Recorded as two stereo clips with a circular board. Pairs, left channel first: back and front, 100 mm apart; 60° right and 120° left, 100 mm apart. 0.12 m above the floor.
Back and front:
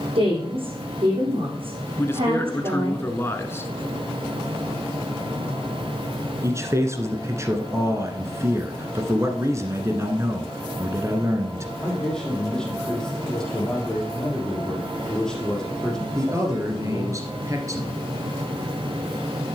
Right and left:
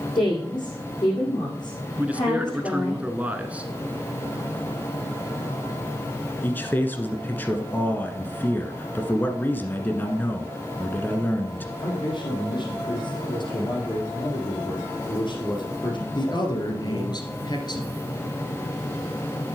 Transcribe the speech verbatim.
days, even months, who despaired of returning with their lives. Each face was the picture of awe and fear, but for what reason I did not know, nor did I learn it. The other name was Hexam.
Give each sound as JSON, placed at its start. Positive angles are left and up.
{"t": 0.1, "sound": "a woman speaking", "azimuth_deg": -20, "distance_m": 5.0}
{"t": 2.0, "sound": "a man speaking", "azimuth_deg": 175, "distance_m": 1.2}
{"t": 6.4, "sound": "a man speaking", "azimuth_deg": -10, "distance_m": 1.3}
{"t": 11.8, "sound": "a man speaking", "azimuth_deg": -95, "distance_m": 4.0}
{"t": 16.1, "sound": "a man speaking", "azimuth_deg": -45, "distance_m": 1.8}